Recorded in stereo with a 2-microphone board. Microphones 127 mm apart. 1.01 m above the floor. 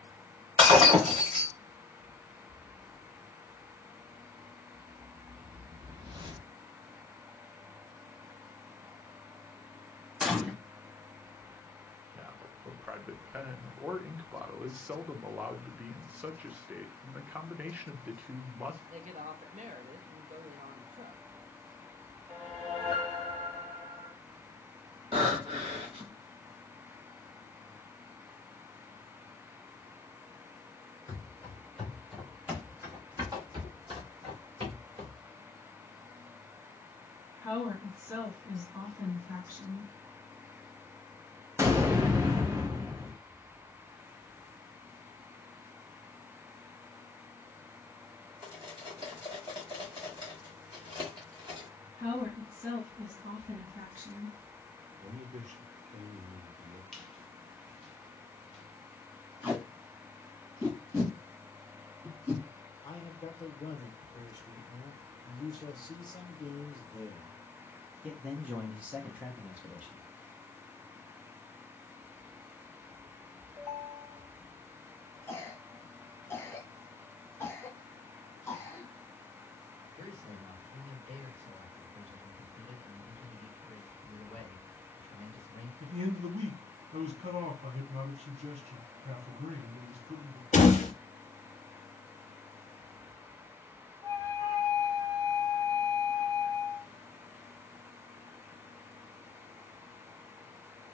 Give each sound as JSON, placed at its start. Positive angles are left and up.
{"t": 0.6, "sound": "breaking glass", "side_deg": -45, "distance_m": 1.7}
{"t": 4.7, "sound": "a whoosh", "side_deg": -35, "distance_m": 0.6}
{"t": 10.2, "sound": "a gunshot", "side_deg": -5, "distance_m": 0.6}
{"t": 12.2, "sound": "a man speaking", "side_deg": -10, "distance_m": 0.6}
{"t": 18.9, "sound": "a woman speaking", "side_deg": -75, "distance_m": 0.6}
{"t": 22.3, "sound": "a whoosh", "side_deg": -30, "distance_m": 1.9}
{"t": 25.1, "sound": "breathing", "side_deg": -45, "distance_m": 1.2}
{"t": 31.1, "sound": "running footsteps", "side_deg": 20, "distance_m": 1.3}
{"t": 37.4, "sound": "a woman speaking", "side_deg": -20, "distance_m": 1.7}
{"t": 41.6, "sound": "an explosion", "side_deg": -20, "distance_m": 0.6}
{"t": 48.4, "sound": "cutlery clinking", "side_deg": -40, "distance_m": 1.4}
{"t": 52.0, "sound": "a woman speaking", "side_deg": -70, "distance_m": 2.0}
{"t": 55.0, "sound": "a man speaking", "side_deg": -75, "distance_m": 0.7}
{"t": 56.9, "sound": "a squeak", "side_deg": 0, "distance_m": 0.8}
{"t": 59.4, "sound": "tape being pulled", "side_deg": -20, "distance_m": 2.0}
{"t": 62.8, "sound": "a man speaking", "side_deg": 35, "distance_m": 1.0}
{"t": 68.0, "sound": "a man speaking", "side_deg": -10, "distance_m": 0.7}
{"t": 73.6, "sound": "a ringtone", "side_deg": -65, "distance_m": 1.3}
{"t": 75.3, "sound": "a cough", "side_deg": 20, "distance_m": 1.0}
{"t": 80.0, "sound": "a man speaking", "side_deg": -60, "distance_m": 1.8}
{"t": 85.8, "sound": "a man speaking", "side_deg": -60, "distance_m": 1.3}
{"t": 90.5, "sound": "a door slam", "side_deg": 75, "distance_m": 0.7}
{"t": 94.0, "sound": "a flute", "side_deg": -30, "distance_m": 1.3}